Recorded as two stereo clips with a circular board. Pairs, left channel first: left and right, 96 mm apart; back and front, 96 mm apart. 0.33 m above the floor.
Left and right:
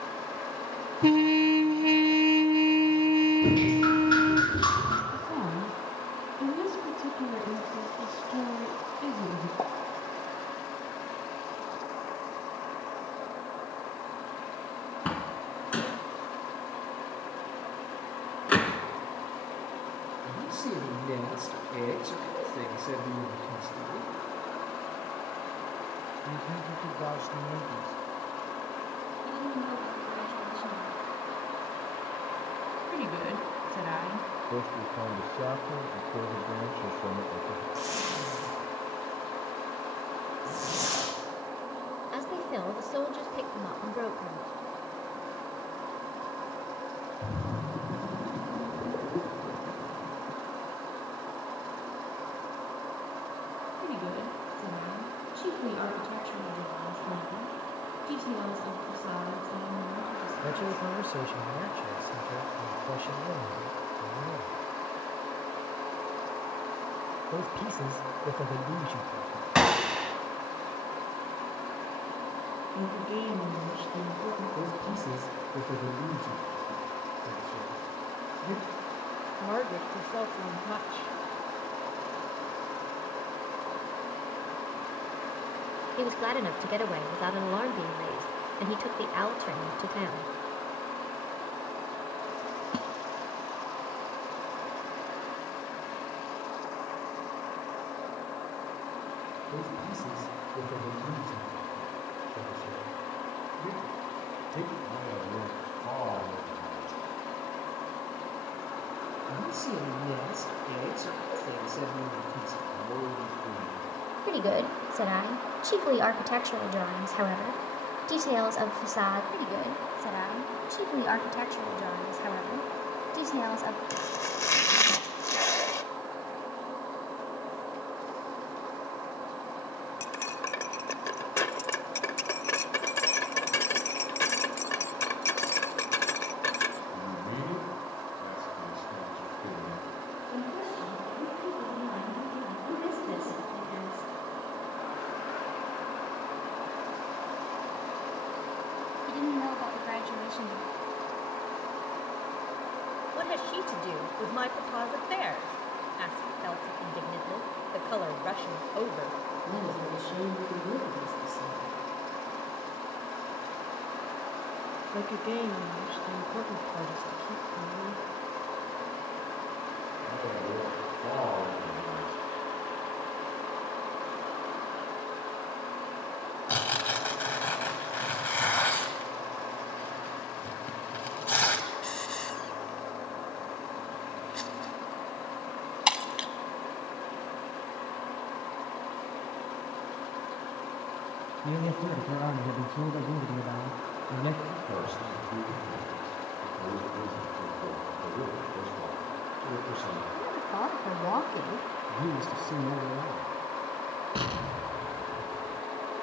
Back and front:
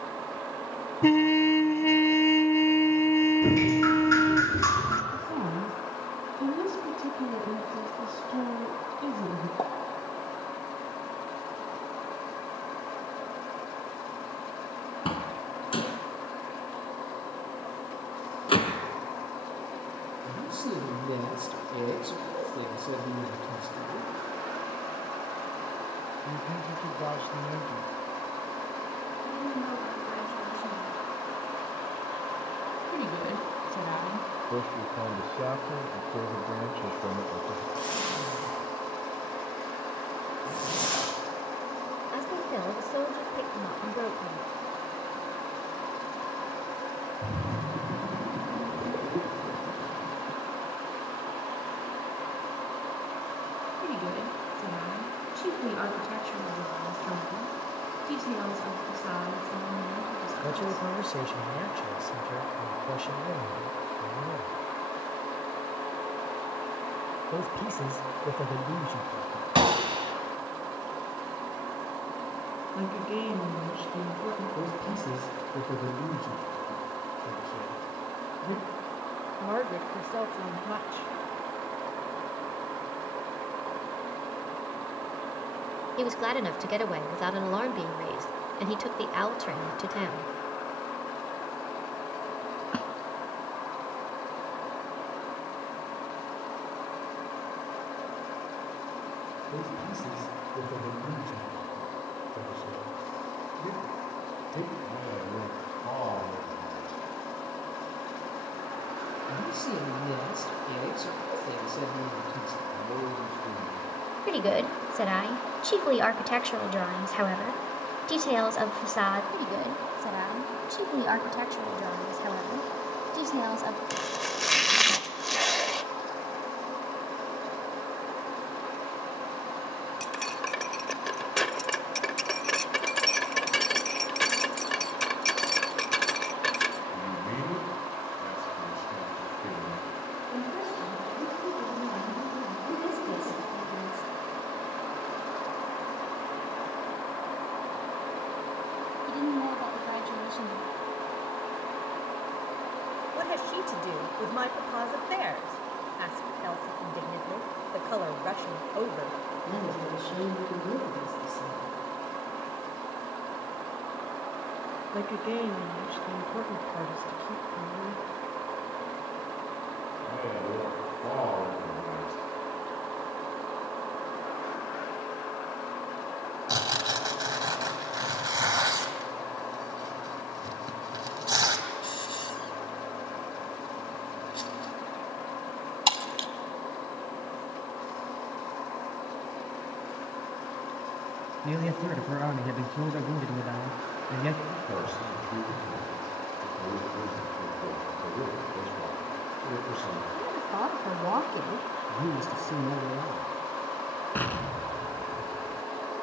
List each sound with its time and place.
1.0 s a trumpet: 120° right, 0.6 m
3.4 s dripping: 125° left, 3.5 m
5.1 s a woman speaking: 5° right, 2 m
9.6 s a pop: 150° left, 4.5 m
15.1 s a door slam: 165° left, 3 m
20.2 s a man speaking: 10° right, 5.5 m
26.2 s a man speaking: 125° left, 1.2 m
29.2 s a woman speaking: 115° right, 3.5 m
32.9 s a woman speaking: 160° right, 3 m
34.5 s a man speaking: 60° right, 1.0 m
37.8 s a zipper: 140° right, 10 m
42.1 s a woman speaking: 170° right, 1.0 m
47.2 s a splash: 15° left, 0.9 m
53.8 s a woman speaking: 90° right, 3.5 m
60.4 s a man speaking: 65° right, 1.0 m
67.3 s a man speaking: 150° right, 0.9 m
69.5 s a gunshot: 10° right, 1.8 m
72.8 s a woman speaking: 80° right, 4 m
74.5 s a man speaking: 140° right, 5 m
79.4 s a woman speaking: 35° left, 1.0 m
86.0 s a woman speaking: 80° right, 0.9 m
92.7 s a splash: 105° right, 1.2 m
99.5 s a man speaking: 140° left, 5.5 m
104.8 s a man speaking: 145° left, 7 m
109.3 s a man speaking: 145° right, 4 m
112.7 s a man speaking: 15° right, 6 m
114.3 s a woman speaking: 105° right, 1.1 m
119.3 s a woman speaking: 40° left, 2 m
123.9 s chopping: 95° left, 0.7 m
130.0 s cutlery clinking: 100° left, 0.6 m
136.9 s a man speaking: 120° right, 6 m
140.3 s a woman speaking: 85° right, 6.5 m
142.7 s a woman speaking: 155° right, 7.5 m
149.1 s a woman speaking: 10° right, 3 m
153.2 s a woman speaking: 30° left, 1.2 m
159.4 s a woman speaking: 140° right, 5.5 m
164.9 s a woman speaking: 40° right, 1.5 m
170.0 s a man speaking: 110° right, 6.5 m
176.5 s tearing paper: 25° left, 2.5 m
181.8 s a hiss: 170° left, 1.8 m
185.9 s breaking glass: 10° right, 1.2 m
191.4 s a man speaking: 80° left, 1.8 m
194.5 s a man speaking: 85° right, 8.5 m
200.2 s a woman speaking: 45° left, 2 m
201.9 s a man speaking: 55° right, 3 m
204.2 s an explosion: 110° right, 1.1 m